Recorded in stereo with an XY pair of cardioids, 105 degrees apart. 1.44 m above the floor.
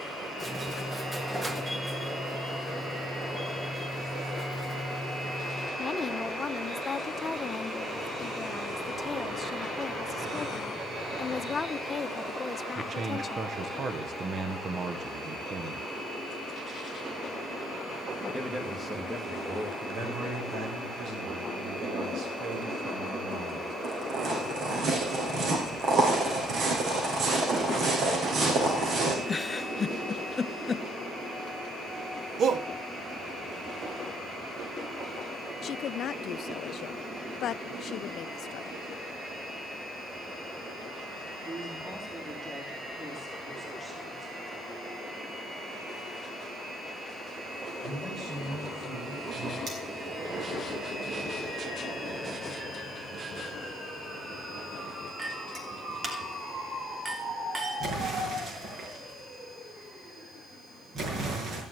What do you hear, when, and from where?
0.4 s a squeak: 20° right, 1.4 m
5.8 s a woman speaking: 25° left, 1.2 m
12.8 s a man speaking: 45° right, 1.1 m
18.2 s a man speaking: 15° right, 2 m
19.8 s a man speaking: 65° right, 6 m
23.8 s footsteps: 60° right, 5 m
29.3 s a giggle: 25° left, 0.7 m
32.4 s a shout: 50° right, 1.0 m
35.6 s a woman speaking: 60° left, 0.5 m
41.5 s a woman speaking: 15° right, 3.5 m
47.8 s a man speaking: 40° right, 5.5 m
49.7 s cutlery clinking: 60° right, 5.5 m
55.2 s a clink: 30° right, 2.5 m
57.8 s an explosion: 60° right, 6.5 m